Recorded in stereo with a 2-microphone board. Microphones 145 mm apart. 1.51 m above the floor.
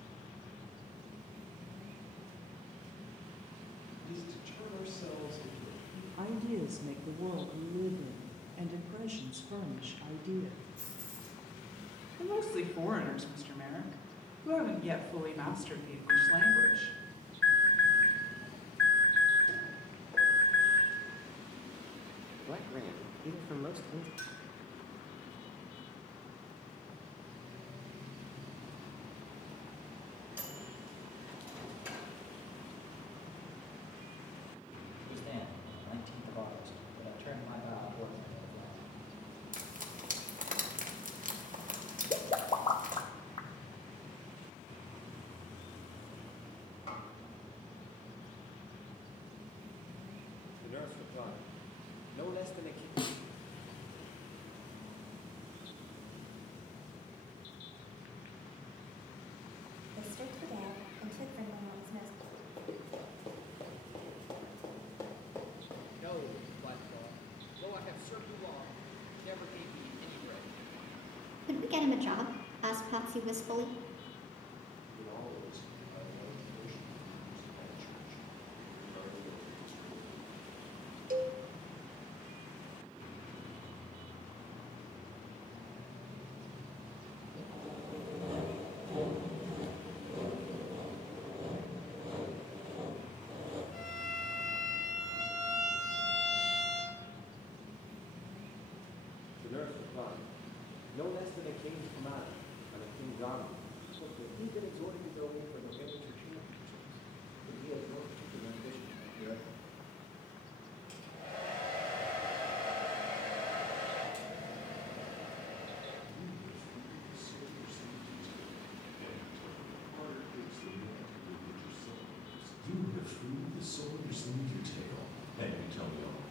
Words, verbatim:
is to turn ourselves into ideas make the world we live in, and impressions furnish ideas. They're mostly foreigners, Mister Merrick, who haven't yet fully mastered the English language. Black Ram, even for most Indians. No less than a kid. They stripped the dad and took from him on his nose. No, Black Claw. Though I have served you long, never gave me any bread. Couldn't we get him a job? Asked Patsy wistfully. No less than a king's command and a king's army. So he been exhorted to go in for the village or two, but he has no particular ambition here. You have freed the soldiers in your tail, and you tell me all.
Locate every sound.
4.0 s a man speaking: 70° left (ahead or behind), 3 m
6.1 s a woman speaking: 55° right (ahead or behind), 0.6 m
10.8 s keys jangling: 80° left, 4.5 m
12.2 s a woman speaking: 5° left (ahead or behind), 1.4 m
16.1 s an alarm: 5° left (ahead or behind), 1.8 m
22.4 s a man speaking: 10° right (ahead or behind), 0.7 m
24.2 s a clink: 45° left (ahead or behind), 2.5 m
30.4 s a microwave: 15° right (ahead or behind), 2.5 m
35.0 s a man speaking: 60° left (ahead or behind), 1.9 m
39.5 s frying: 65° right (ahead or behind), 0.9 m
42.1 s a pop: 40° left (ahead or behind), 0.6 m
46.9 s a snare drum: 50° left (ahead or behind), 2.5 m
50.6 s a man speaking: 65° left (ahead or behind), 1.0 m
53.0 s a snare drum: 35° left (ahead or behind), 0.5 m
60.0 s a woman speaking: 75° right (ahead or behind), 1.2 m
62.2 s running footsteps: 50° left (ahead or behind), 2.5 m; by 65.9 s 15° left (ahead or behind), 2.5 m
66.0 s a man speaking: 70° left (ahead or behind), 0.9 m
71.5 s a woman speaking: 50° right (ahead or behind), 0.8 m
74.9 s a man speaking: 80° left, 2 m
81.1 s a cowbell: 75° right (ahead or behind), 0.5 m
87.3 s sawing: 35° right (ahead or behind), 2.5 m
93.7 s a violin: centre (ahead or behind), 2 m
99.4 s a man speaking: 30° left (ahead or behind), 0.8 m
104.4 s a man speaking: 70° left (ahead or behind), 1.6 m
110.9 s a hair dryer: 90° left, 3 m
116.1 s a man speaking: 75° left (ahead or behind), 4 m
122.6 s a man speaking: 35° left (ahead or behind), 4.5 m